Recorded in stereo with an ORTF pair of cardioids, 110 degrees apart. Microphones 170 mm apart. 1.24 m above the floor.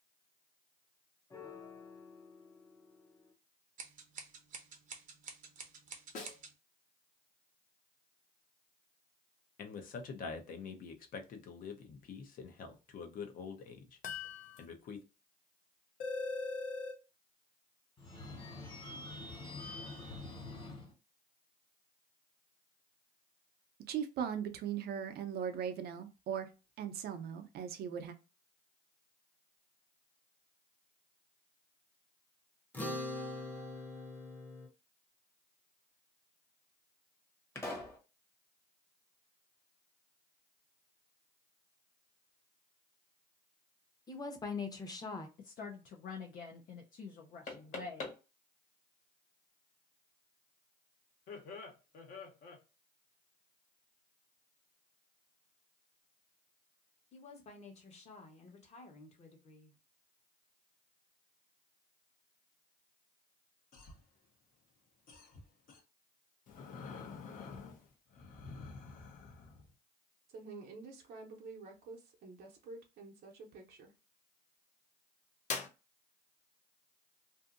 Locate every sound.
1.3 s a piano: 20° left, 0.6 m
3.8 s scissors: 50° right, 0.8 m
6.2 s a snare drum: 45° left, 1.0 m
9.6 s a man speaking: 55° left, 0.8 m
14.0 s a chime: 50° left, 0.5 m
16.0 s a phone ringing: 60° left, 1.4 m
18.0 s a phone ringing: 35° left, 1.7 m
23.8 s a woman speaking: 65° right, 0.6 m
32.7 s a guitar: 10° left, 0.7 m
37.5 s a pop: 15° left, 0.9 m
44.1 s a woman speaking: 20° left, 0.8 m
45.4 s a woman speaking: 50° left, 0.6 m
47.5 s knocking: 45° left, 1.5 m
51.3 s laughter: 60° left, 1.2 m
57.1 s a woman speaking: 40° left, 1.1 m
63.7 s a cough: 55° left, 0.9 m
66.5 s breathing: 55° left, 0.8 m
70.3 s a woman speaking: 70° right, 0.8 m
75.5 s a clap: 45° left, 0.6 m